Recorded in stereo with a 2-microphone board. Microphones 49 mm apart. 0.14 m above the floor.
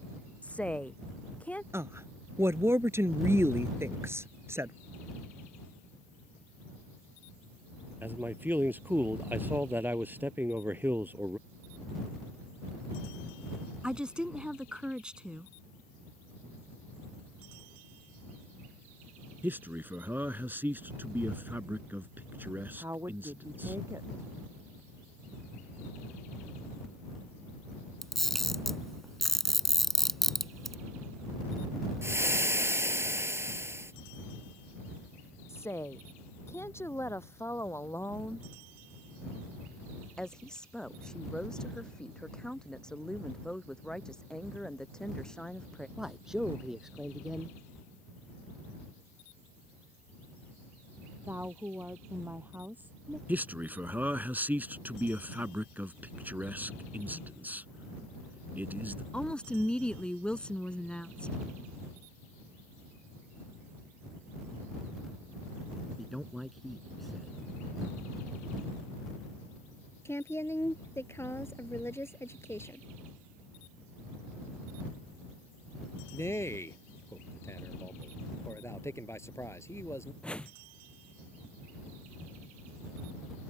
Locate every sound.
0.4 s a woman speaking: 25° left (ahead or behind); by 1.6 s 30° left (ahead or behind)
1.7 s a woman speaking: 55° right (ahead or behind)
8.0 s a man speaking: 40° right (ahead or behind)
13.8 s a woman speaking: 20° right (ahead or behind)
19.4 s a man speaking: 40° right (ahead or behind)
22.8 s a woman speaking: 65° right (ahead or behind)
28.0 s a camera shutter: 5° left (ahead or behind)
32.0 s frying: 60° right (ahead or behind)
35.5 s a woman speaking: 55° left (ahead or behind)
40.2 s a woman speaking: 15° left (ahead or behind)
46.0 s a man speaking: 10° right (ahead or behind)
51.3 s a woman speaking: 35° right (ahead or behind)
53.3 s a man speaking: 35° right (ahead or behind)
59.1 s a woman speaking: 20° left (ahead or behind)
66.0 s a man speaking: 5° left (ahead or behind)
70.0 s a woman speaking: 55° left (ahead or behind)
76.1 s a man speaking: 60° left (ahead or behind)
80.2 s a whoosh: 20° left (ahead or behind)